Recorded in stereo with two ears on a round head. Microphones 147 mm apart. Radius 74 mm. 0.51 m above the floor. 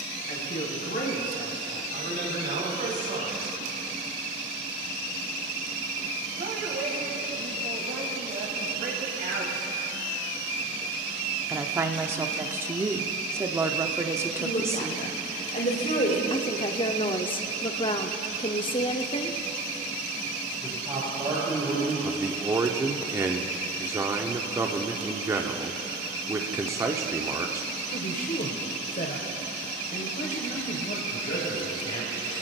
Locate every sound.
0.3 s a man speaking: 60° left (ahead or behind), 3.5 m
1.9 s a man speaking: 55° right (ahead or behind), 5 m
6.4 s a woman speaking: 60° right (ahead or behind), 2.5 m
11.5 s a woman speaking: 15° right (ahead or behind), 0.8 m
14.4 s a woman speaking: 45° left (ahead or behind), 2.5 m
16.3 s a woman speaking: 30° left (ahead or behind), 0.8 m
20.6 s a man speaking: 25° right (ahead or behind), 3.5 m
22.0 s a man speaking: 15° right (ahead or behind), 0.9 m
27.9 s a man speaking: 50° left (ahead or behind), 1.5 m
31.1 s a man speaking: 65° left (ahead or behind), 4 m